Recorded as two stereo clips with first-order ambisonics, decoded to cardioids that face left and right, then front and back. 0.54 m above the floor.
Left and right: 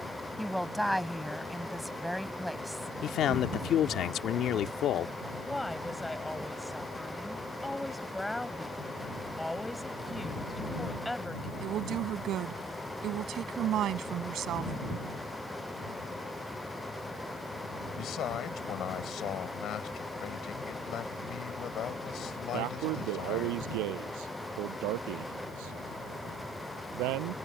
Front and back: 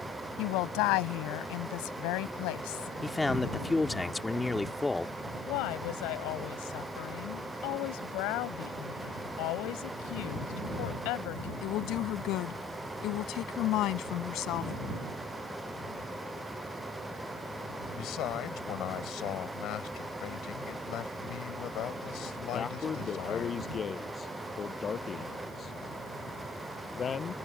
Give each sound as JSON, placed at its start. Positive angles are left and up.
{"t": 0.4, "sound": "a woman speaking", "azimuth_deg": 0}
{"t": 3.0, "sound": "a man speaking", "azimuth_deg": 80}
{"t": 5.5, "sound": "a woman speaking", "azimuth_deg": 5}
{"t": 11.6, "sound": "a woman speaking", "azimuth_deg": -40}
{"t": 18.0, "sound": "a man speaking", "azimuth_deg": 40}
{"t": 22.5, "sound": "a man speaking", "azimuth_deg": -70}